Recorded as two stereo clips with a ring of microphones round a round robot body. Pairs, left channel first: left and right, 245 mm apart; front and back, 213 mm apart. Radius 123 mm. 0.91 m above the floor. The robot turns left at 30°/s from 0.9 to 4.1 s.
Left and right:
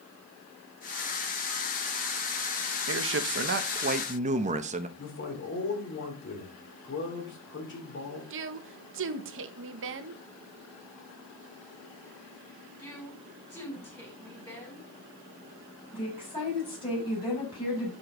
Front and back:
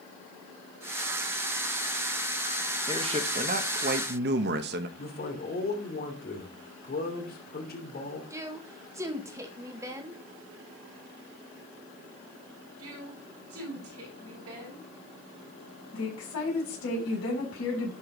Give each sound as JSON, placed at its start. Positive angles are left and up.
{"t": 2.9, "sound": "a man speaking", "azimuth_deg": -110, "distance_m": 0.8}
{"t": 5.0, "sound": "a man speaking", "azimuth_deg": 45, "distance_m": 3.0}
{"t": 8.3, "sound": "a woman speaking", "azimuth_deg": -105, "distance_m": 0.9}
{"t": 12.8, "sound": "a woman speaking", "azimuth_deg": 170, "distance_m": 5.5}
{"t": 15.9, "sound": "a woman speaking", "azimuth_deg": 15, "distance_m": 5.0}